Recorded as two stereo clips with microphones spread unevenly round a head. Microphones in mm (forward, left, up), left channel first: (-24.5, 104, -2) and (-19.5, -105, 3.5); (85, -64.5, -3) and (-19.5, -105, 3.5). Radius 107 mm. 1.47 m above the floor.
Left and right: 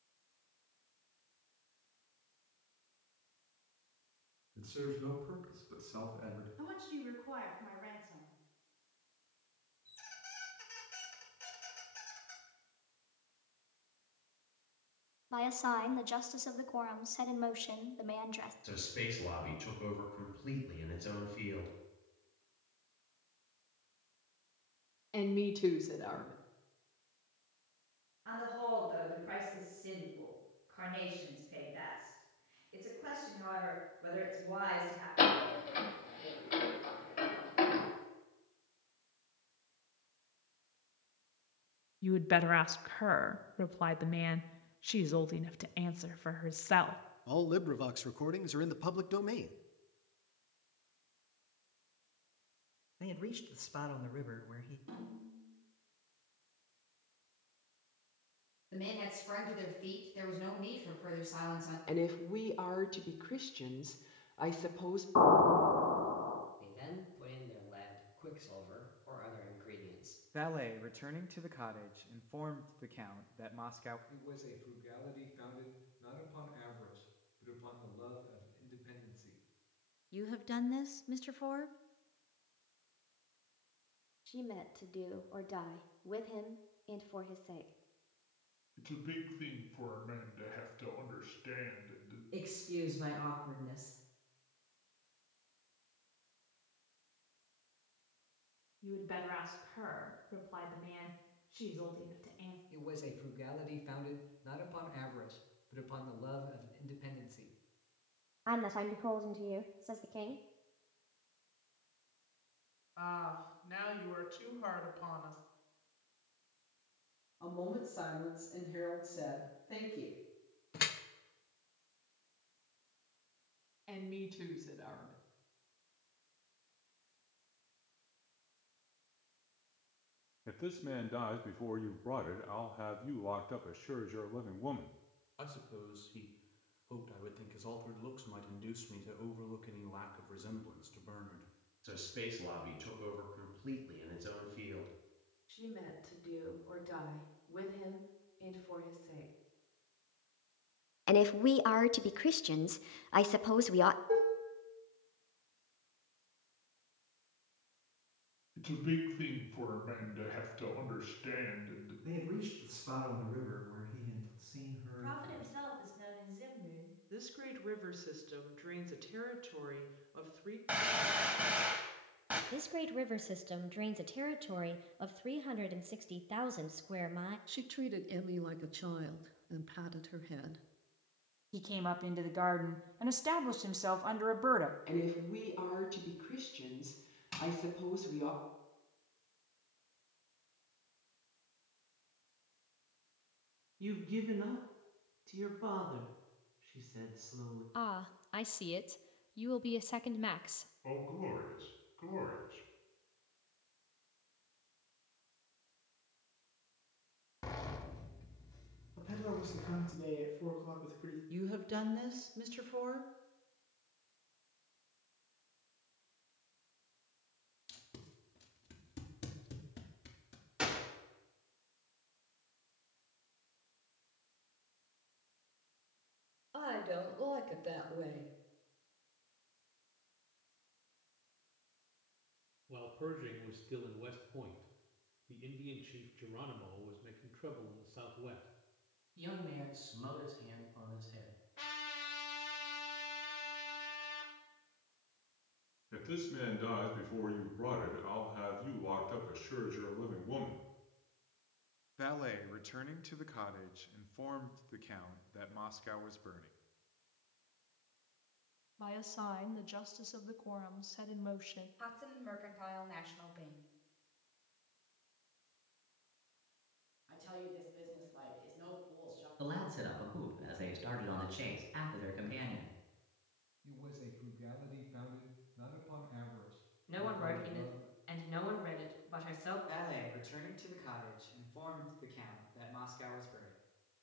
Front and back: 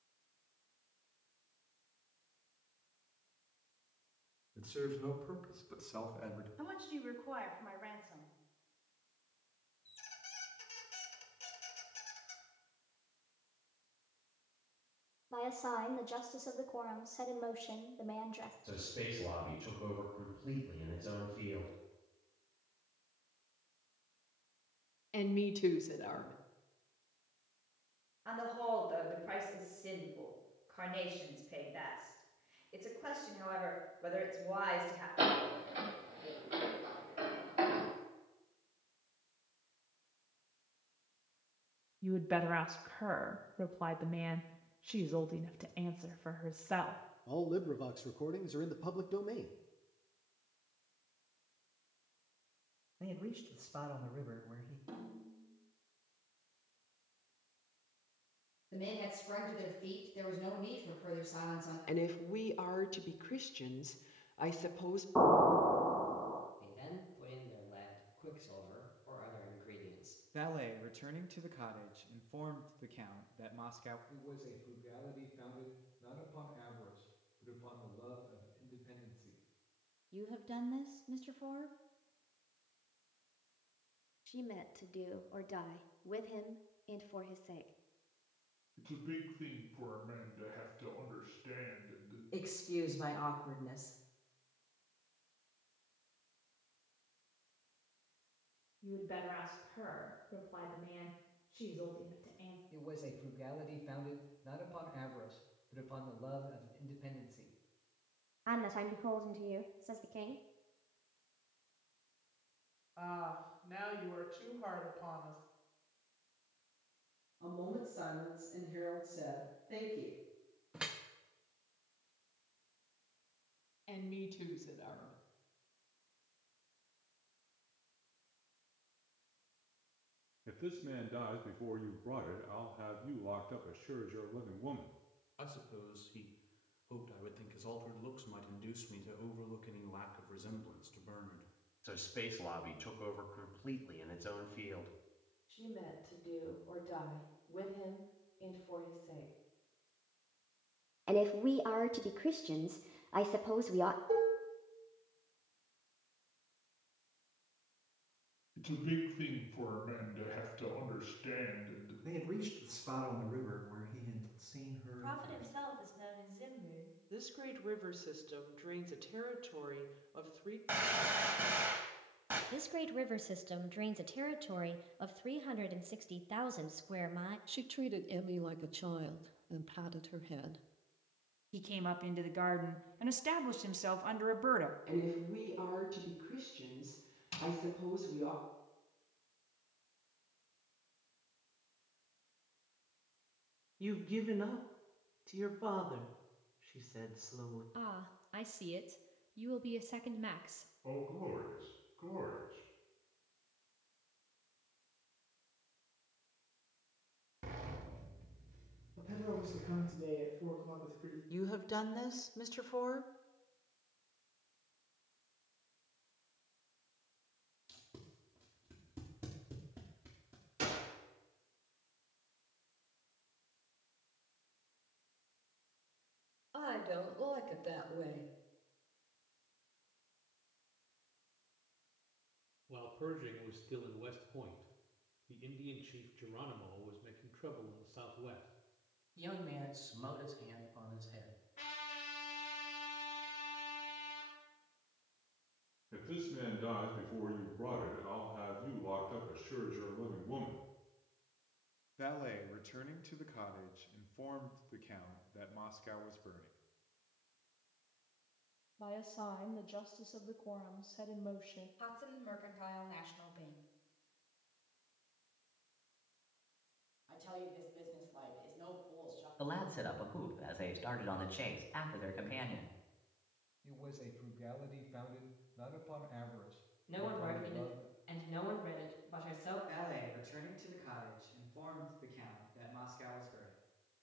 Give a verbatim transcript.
It serves no purpose but self-advertising. How much do you require for my ransom? By a sign the justice of the quorum set in motion, the man dressed. So Space Lobby took over completely in its own field. "And me too," said Armin. "You had better ask her," replied the man. "She is old enough to answer for herself." All LibriVox recordings are in the public domain. They had reached the spot on the river where he And if we are to be Christians, I suppose They then put in their lead, quicksilver, or other ingredients. Valet, returning to the cottage, informed the Count that Moscow It was a frugality founded not upon avarice, but upon the love of independency. You have done this, Mister Ford? She meant to do or die with him and for his sake. It's a big thing for a man to have to understand and Excuse my awkwardness. "You had better ask her," replied the man. "She is old enough to answer." It was a frugality founded not upon avarice, but upon the love of independency. "I'm not time beholden to you," says the king. Ah, now you are too hard upon us. A moment's silence, and Harold said, "Thank ye." "And me too," said Armin. If this man dies before you've brought it, I'll have you locked up as sure as you're a living woman. I suppose he hoped I would think his altered looks might induce me to overlook any lack of resemblance to Bernard. So Space Lobby took over completely in its own field. She meant to do or die with him and for his sake. And if we are to be Christians, I suppose we ought. It's a big thing for a man to have to understand and They had reached the spot on the river where he had seen her The prophet first. himself is known as Zimrud. This great river system drains a territory of three This great river system drains a territory of three hundred sixty thousand square miles. She treated Emmy like a child and patted her head. He came up into the garden and established himself under a burdock. And if we are to be Christians, I suppose we ought. "You've given up to your father," she said slowly. "Ah, I see it. You will be a second Max." Oh, glorious, glorious. A peddler was to come today at four o'clock with fruit. You have done this, Mister Ford? I don't like it that way. While Pershing was still in West Point, the Indian chief Geronimo was making trouble in the southwest. The young man smote his hand upon his head. If this man dies before you've brought it, I'll have you locked up as sure as you're a living woman. Valet, returning to the cottage, informed the Count that Moscow was burning. By a sign the justice of the quorum set in motion. Hudson Mercantile National Bank. I tell you, this business life is no fool's job. The lads set up a booth as they started on the chase after their companion. It was a frugality founded not upon avarice. No one wrote in it, and no one read it but herself. Valet, returning to the cottage, informed the Count that Moscow was burning.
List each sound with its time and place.
4.5 s a man speaking: 85° right, 6 m; by 6.5 s 65° right, 3.5 m
6.6 s a woman speaking: 80° right, 3 m
9.8 s a squeak: 10° left, 1.3 m
15.3 s a woman speaking: 100° left, 1.0 m
18.6 s a man speaking: 130° left, 6 m
25.1 s a woman speaking: 15° left, 1.2 m
28.2 s a woman speaking: 100° right, 6 m
35.2 s a door slam: 140° left, 3 m
42.0 s a woman speaking: 120° left, 0.5 m
47.3 s a man speaking: 90° left, 0.6 m
53.0 s a man speaking: 125° left, 1.2 m
54.9 s a snare drum: 110° right, 7.5 m
58.7 s a woman speaking: 60° left, 4 m
61.9 s a woman speaking: 20° left, 0.9 m
65.2 s an explosion: 110° left, 4.5 m
66.6 s a man speaking: 40° left, 4 m
70.3 s a man speaking: 165° right, 0.6 m
74.1 s a man speaking: 100° left, 5.5 m
80.1 s a woman speaking: 135° left, 0.6 m
84.3 s a woman speaking: 20° left, 0.8 m
88.8 s a man speaking: 140° left, 3 m
92.3 s a woman speaking: 45° right, 1.8 m
98.8 s a woman speaking: 70° left, 1.9 m
102.7 s a man speaking: 110° left, 2 m
108.5 s a woman speaking: 160° right, 0.6 m
113.0 s a woman speaking: 115° left, 3 m
117.4 s a woman speaking: 165° left, 3.5 m
120.7 s dripping: 120° left, 0.6 m
123.9 s a woman speaking: straight ahead, 2 m
130.5 s a man speaking: 170° left, 0.6 m
135.4 s a man speaking: 25° left, 1.8 m
141.8 s a man speaking: 50° right, 3 m
145.5 s a woman speaking: 75° left, 7.5 m
151.1 s a woman speaking: 120° left, 0.6 m
154.1 s dishes clattering: 135° right, 5 m
158.6 s a man speaking: 30° left, 3.5 m
162.0 s a man speaking: 105° right, 6 m
164.9 s a woman speaking: 130° right, 3.5 m
167.1 s a woman speaking: 120° right, 1.6 m
170.7 s a gunshot: 155° right, 1.3 m
172.5 s a woman speaking: 145° right, 0.6 m
177.5 s a woman speaking: 125° right, 0.6 m
181.5 s a woman speaking: 160° right, 0.7 m
184.9 s a woman speaking: 150° left, 4 m
187.3 s tapping: 5° left, 4 m
193.8 s a woman speaking: 80° right, 1.7 m
197.7 s a woman speaking: 155° left, 0.5 m
200.8 s a man speaking: 135° left, 4.5 m
207.4 s a sliding door: 165° left, 0.8 m
209.0 s a man speaking: 155° left, 4 m
211.3 s a woman speaking: 35° right, 1.1 m
217.7 s tape being pulled: 125° left, 1.7 m
220.6 s a gunshot: 175° right, 2.5 m
226.5 s a woman speaking: 145° right, 2 m
232.7 s a man speaking: 140° right, 1.2 m
239.2 s a man speaking: 100° right, 5 m
241.6 s a trumpet: 30° left, 6.5 m
245.9 s a man speaking: 120° left, 5.5 m
252.0 s a man speaking: 55° left, 0.8 m
258.8 s a woman speaking: 85° left, 1.0 m
261.8 s a woman speaking: straight ahead, 3 m
267.1 s a woman speaking: 120° right, 7 m
269.4 s a man speaking: 50° right, 3.5 m
273.6 s a man speaking: 75° right, 1.8 m
276.9 s a woman speaking: 55° left, 3.5 m
279.7 s a man speaking: 155° left, 5.5 m